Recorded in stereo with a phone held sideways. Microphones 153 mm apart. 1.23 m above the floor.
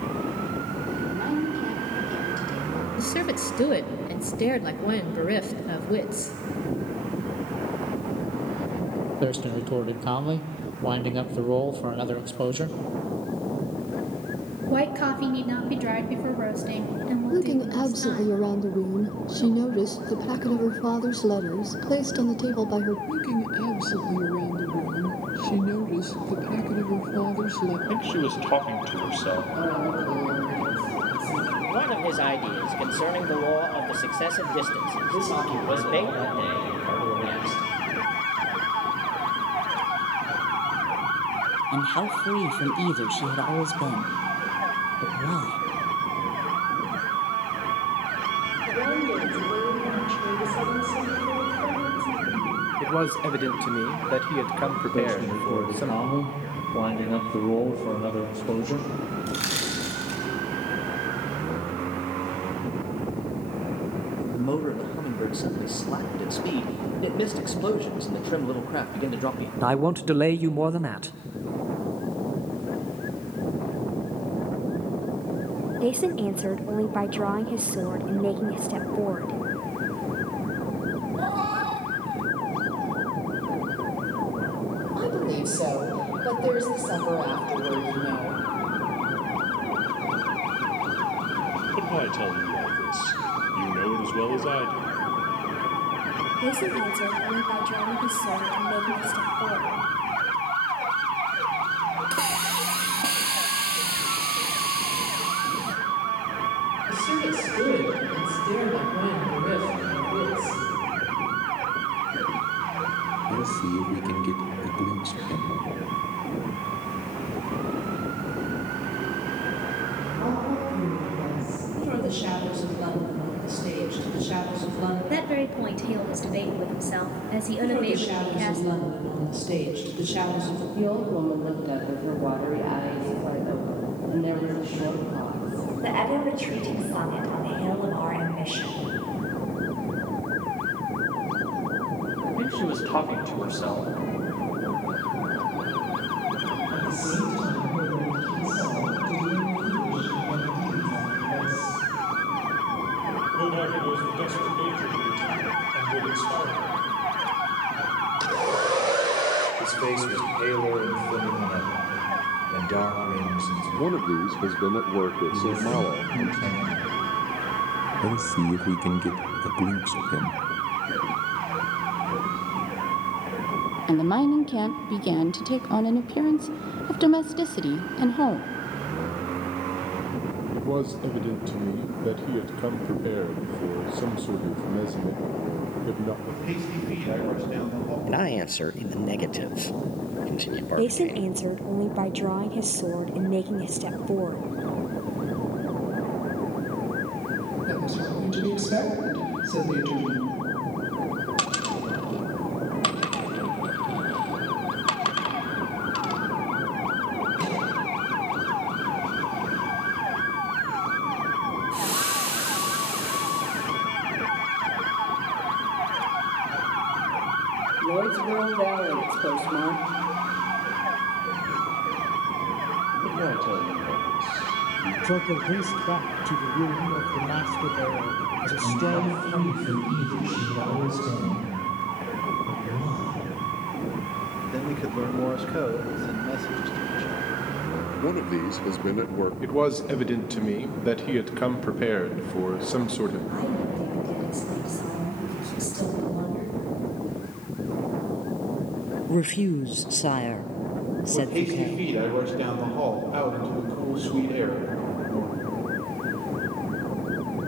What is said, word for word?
The servant stood and stared like one bereft of wits. Thurston retorted calmly, winding up the roll for another exposure. White coffee need not be dried before roasting, and we'll Looking absently around the room, she noticed the packet of her father's letters placed on the table by her. Looking absently around the room, she noticed the packet of her father's letters. I think she was talking to herself. One of his ideas concerning the law of the successive distances was made that day in Cardinal Nest. And how free from either she had always been. But why? It was evident to me that he had come prepared for some... Calmly, winding up the roll for another exposure. The motor of the Hummingbird suddenly slackened its speed. It missed explosions, and the trim little craft began to drop me. I won't delay you more than that. Mason answered only by drawing his sword and making a step forward. I believe so, but there's the supper afterward, you know. But why tell you all this? You know it as well as I do. Mason answered only by drawing his sword and making a step forward. It stood and stared like one bereft of wits. Let's see if we can get a glimpse of him. What are the shadows of London on the stage to the shadows of London? That very point Hale was debating with himself as he unavailingly cast... What are the shadows of London on the stage to the shadows of... The old woman looked up with her watery eyes wide open, and there was a short pause. The ever-retreating summit on the hill of our ambition. I think she was talking to herself. At the same time, her keen soul doing foolish and deeds. No doubt it was the desperate nature of the attack and what inspired her. His face was paler and thinner than ever. And dark rings. One of these has been at work at Saint Malo. Let us see if we can get a glimpse of him. And the mining camp began to take on an appearance of domesticity and home. It was evident to me that he had come prepared for some sort of mesmeric, if not the hasty feet I rushed down the hall. And I answer in the negative. Mason answered only by drawing his sword and making a step forward. That was hardly to be expected, said the attorney. Lloydsboro Valley, its postmark. You drug the waste back to the room of the master bearer as a strong free from either she had always been. Then we could learn Morse code and send messages to each other. One of these has been at work. It was evident to me that he had come prepared for some sort of... I don't think the dead sleep sire should still no longer. Refuse, sire. Said With hasty Fouquet. Feet, I rushed down the hall, out into the cool, sweet air.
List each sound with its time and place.
1.0 s a woman speaking: 60° right (ahead or behind), 3.5 m
3.0 s a woman speaking: 70° left (ahead or behind), 1.4 m
9.2 s a man speaking: 35° right (ahead or behind), 1.2 m
14.7 s a woman speaking: 75° right (ahead or behind), 1.9 m
17.3 s a woman speaking: 25° left (ahead or behind), 1.1 m
23.1 s a woman speaking: 75° left (ahead or behind), 1.0 m
27.9 s a man speaking: 45° left (ahead or behind), 1.8 m
29.5 s a man speaking: 75° right (ahead or behind), 7.5 m
31.7 s a man speaking: 55° left (ahead or behind), 1.8 m
35.1 s a man speaking: 55° right (ahead or behind), 5 m
41.7 s a man speaking: 40° left (ahead or behind), 1.1 m
48.7 s a woman speaking: 40° right (ahead or behind), 5 m
52.8 s a man speaking: 10° left (ahead or behind), 1.2 m
54.9 s a man speaking: 30° left (ahead or behind), 2.0 m
59.3 s crushing: 45° right (ahead or behind), 7.5 m
64.3 s a man speaking: 30° left (ahead or behind), 1.5 m
69.6 s a man speaking: 15° right (ahead or behind), 0.6 m
75.8 s a woman speaking: 10° right (ahead or behind), 0.8 m
81.2 s a cat meowing: 35° right (ahead or behind), 1.2 m
85.0 s a woman speaking: 30° right (ahead or behind), 4.5 m
91.8 s a man speaking: 55° left (ahead or behind), 1.7 m
96.4 s a woman speaking: 60° left (ahead or behind), 2 m
102.1 s a hiss: 75° right (ahead or behind), 1.8 m
106.9 s a woman speaking: 60° right (ahead or behind), 5 m
113.3 s a man speaking: 85° left, 2.5 m
120.2 s a woman speaking: 70° right (ahead or behind), 6.5 m
121.8 s a woman speaking: 65° right (ahead or behind), 7.5 m
125.1 s a woman speaking: 80° right, 2 m
127.6 s a woman speaking: 55° right (ahead or behind), 3.5 m
130.8 s a woman speaking: 45° right (ahead or behind), 3 m
135.8 s a woman speaking: 60° right (ahead or behind), 5 m
142.4 s a man speaking: 20° left (ahead or behind), 2.5 m
146.7 s a woman speaking: 35° right (ahead or behind), 7 m
153.3 s a man speaking: 40° right (ahead or behind), 6 m
158.2 s a hair dryer: 25° right (ahead or behind), 3.5 m
159.6 s a man speaking: 75° left (ahead or behind), 4 m
163.8 s a man speaking: 30° left (ahead or behind), 0.6 m
165.3 s a man speaking: 40° right (ahead or behind), 6 m
168.0 s a man speaking: 15° left (ahead or behind), 0.6 m
173.9 s a woman speaking: 30° left (ahead or behind), 0.7 m
180.5 s a man speaking: 35° right (ahead or behind), 0.8 m
186.2 s a man speaking: 65° right (ahead or behind), 6 m
188.1 s a man speaking: 65° left (ahead or behind), 0.5 m
190.8 s a woman speaking: 45° right (ahead or behind), 0.6 m
197.7 s a woman speaking: 40° right (ahead or behind), 8.5 m
201.4 s a dropped coin: 35° left (ahead or behind), 1.4 m
207.4 s a microwave: 60° right (ahead or behind), 9.5 m
211.7 s frying: 35° right (ahead or behind), 7 m
217.8 s a woman speaking: 15° right (ahead or behind), 2.5 m
223.0 s a man speaking: 80° right, 2.5 m
225.0 s a man speaking: 45° left (ahead or behind), 1.2 m
228.6 s a man speaking: 65° right (ahead or behind), 5.5 m
234.5 s a man speaking: 5° right (ahead or behind), 1.9 m
238.0 s a man speaking: 70° left (ahead or behind), 0.7 m
239.4 s a man speaking: 5° left (ahead or behind), 1.5 m
243.3 s a woman speaking: 80° right, 7 m
249.1 s a woman speaking: 50° left (ahead or behind), 0.6 m
251.1 s a man speaking: 45° right (ahead or behind), 4.5 m